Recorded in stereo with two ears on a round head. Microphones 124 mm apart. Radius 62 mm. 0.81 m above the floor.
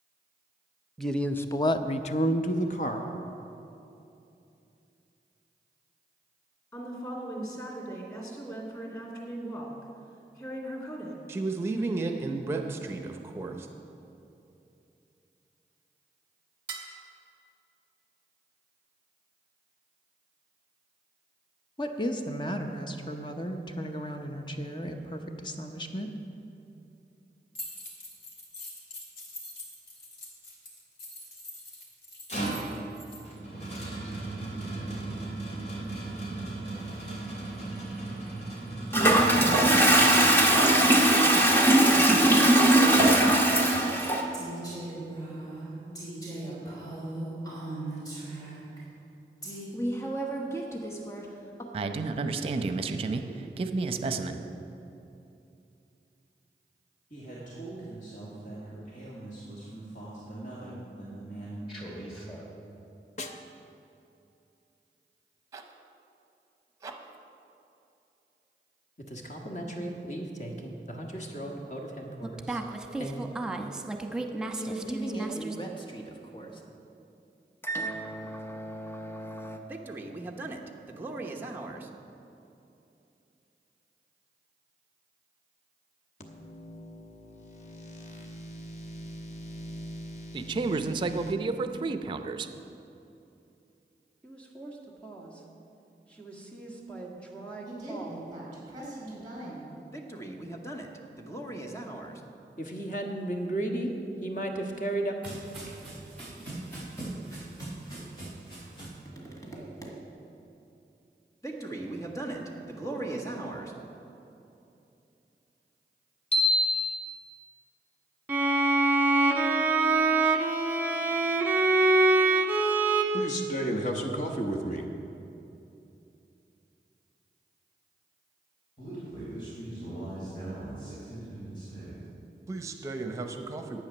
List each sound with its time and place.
1.0 s a man speaking: centre (ahead or behind), 0.7 m; by 3.1 s 55° left (ahead or behind), 0.8 m
6.7 s a woman speaking: 25° left (ahead or behind), 2.5 m
11.3 s a man speaking: 20° right (ahead or behind), 0.7 m
16.7 s dishes clattering: 35° right (ahead or behind), 1.5 m
21.8 s a woman speaking: 35° left (ahead or behind), 0.7 m
27.6 s keys jangling: 75° left (ahead or behind), 2.5 m
32.3 s a rattle: 50° left (ahead or behind), 3 m
38.9 s a toilet flushing: 15° left (ahead or behind), 1.1 m
44.3 s a woman speaking: 30° left (ahead or behind), 3.5 m
49.7 s a woman speaking: 20° left (ahead or behind), 1.1 m
51.7 s a man speaking: 40° right (ahead or behind), 0.7 m
57.1 s a man speaking: 60° left (ahead or behind), 2 m
61.7 s a man speaking: 40° left (ahead or behind), 2 m
63.2 s a snare drum: 50° left (ahead or behind), 0.7 m
65.5 s a zipper: 25° right (ahead or behind), 0.8 m
69.0 s a man speaking: 55° left (ahead or behind), 1.4 m
72.2 s a woman speaking: 5° right (ahead or behind), 0.8 m
74.6 s a man speaking: 35° left (ahead or behind), 1.3 m
77.6 s a microwave: 15° left (ahead or behind), 0.7 m
79.7 s a man speaking: 15° right (ahead or behind), 0.9 m
86.2 s a microwave: 55° left (ahead or behind), 1.0 m
90.3 s a man speaking: 35° right (ahead or behind), 0.5 m
94.2 s a woman speaking: 10° left (ahead or behind), 1.7 m
97.7 s a woman speaking: 30° right (ahead or behind), 4.5 m
99.9 s a man speaking: 20° left (ahead or behind), 0.9 m
102.6 s a woman speaking: 60° left (ahead or behind), 1.3 m
105.2 s footsteps: 10° right (ahead or behind), 4 m; by 108.9 s 35° left (ahead or behind), 8 m
109.0 s tapping: 25° left (ahead or behind), 1.7 m
111.4 s a man speaking: 25° left (ahead or behind), 1.5 m
116.3 s a chime: 45° left (ahead or behind), 1.1 m
118.3 s a violin: 15° right (ahead or behind), 0.9 m
123.1 s a man speaking: 60° left (ahead or behind), 1.0 m
128.8 s a man speaking: 35° left (ahead or behind), 4 m
132.5 s a man speaking: 20° right (ahead or behind), 0.8 m